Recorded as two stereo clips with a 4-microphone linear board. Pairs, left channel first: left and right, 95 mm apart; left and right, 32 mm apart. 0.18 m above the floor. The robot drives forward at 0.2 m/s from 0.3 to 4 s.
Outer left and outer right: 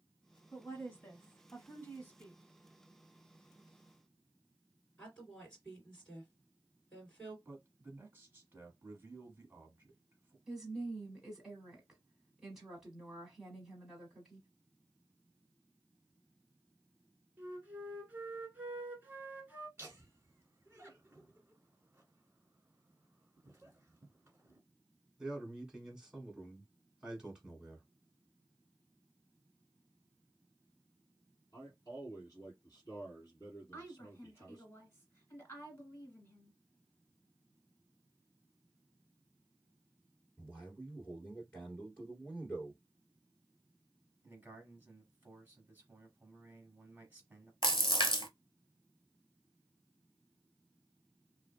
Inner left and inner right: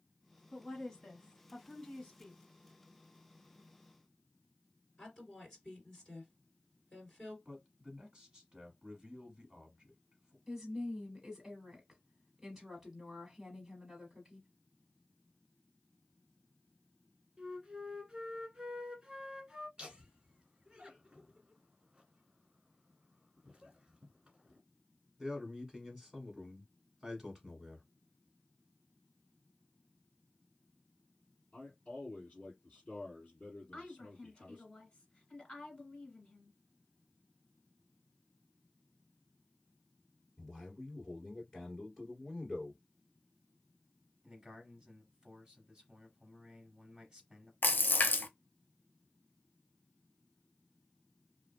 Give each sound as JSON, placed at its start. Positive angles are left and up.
{"t": 0.5, "sound": "a woman speaking", "side_deg": 20, "distance_m": 1.2}
{"t": 5.0, "sound": "a woman speaking", "side_deg": 10, "distance_m": 2.5}
{"t": 7.5, "sound": "a man speaking", "side_deg": -25, "distance_m": 1.2}
{"t": 10.5, "sound": "a woman speaking", "side_deg": -5, "distance_m": 1.0}
{"t": 17.4, "sound": "a flute", "side_deg": -20, "distance_m": 0.8}
{"t": 19.8, "sound": "laughter", "side_deg": -25, "distance_m": 1.3}
{"t": 25.2, "sound": "a man speaking", "side_deg": -10, "distance_m": 1.5}
{"t": 31.5, "sound": "a man speaking", "side_deg": 40, "distance_m": 2.0}
{"t": 33.7, "sound": "a woman speaking", "side_deg": 25, "distance_m": 1.7}
{"t": 40.4, "sound": "a man speaking", "side_deg": 15, "distance_m": 2.0}
{"t": 44.2, "sound": "a man speaking", "side_deg": -20, "distance_m": 1.1}
{"t": 47.6, "sound": "a splash", "side_deg": 75, "distance_m": 0.6}